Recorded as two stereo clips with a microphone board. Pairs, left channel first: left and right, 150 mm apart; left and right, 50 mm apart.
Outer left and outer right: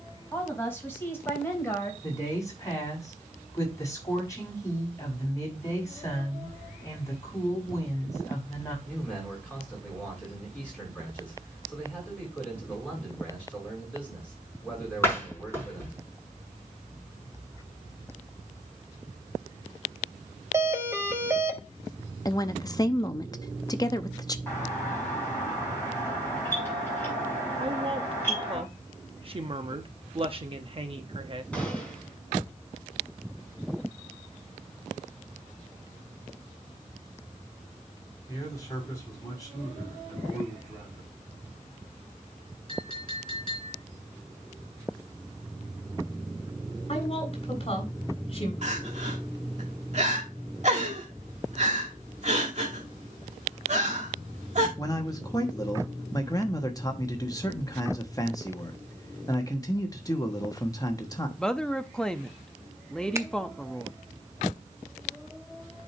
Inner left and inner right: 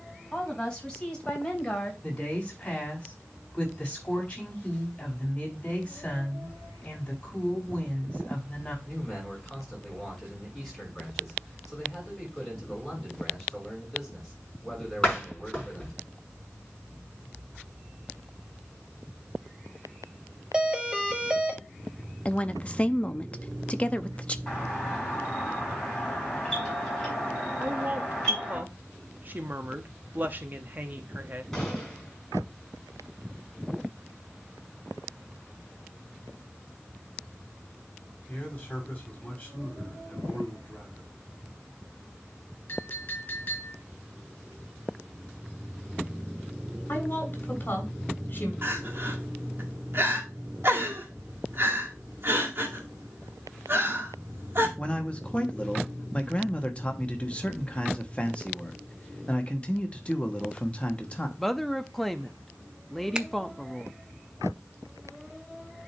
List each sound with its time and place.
0.3 s a woman speaking: 15° left (ahead or behind), 3.5 m; by 1.9 s 20° left (ahead or behind), 2.5 m
2.0 s a woman speaking: 25° left (ahead or behind), 4.5 m
8.8 s a man speaking: 10° left (ahead or behind), 6.5 m
15.0 s a door slam: 15° left (ahead or behind), 6 m
20.5 s a doorbell: 20° right (ahead or behind), 1.2 m
22.2 s a woman speaking: 25° left (ahead or behind), 0.6 m
24.5 s a doorbell: 15° left (ahead or behind), 5.5 m
27.6 s a woman speaking: 40° right (ahead or behind), 0.9 m
31.5 s a gunshot: 10° left (ahead or behind), 4 m
38.3 s a man speaking: 25° left (ahead or behind), 4.5 m
42.7 s a clink: 35° left (ahead or behind), 4.5 m
46.9 s a woman speaking: 45° left (ahead or behind), 3.5 m
48.6 s crying: 55° right (ahead or behind), 2.0 m
54.8 s a man speaking: 25° left (ahead or behind), 1.2 m
61.4 s a woman speaking: 5° left (ahead or behind), 0.6 m
63.1 s a finger snap: 20° right (ahead or behind), 0.6 m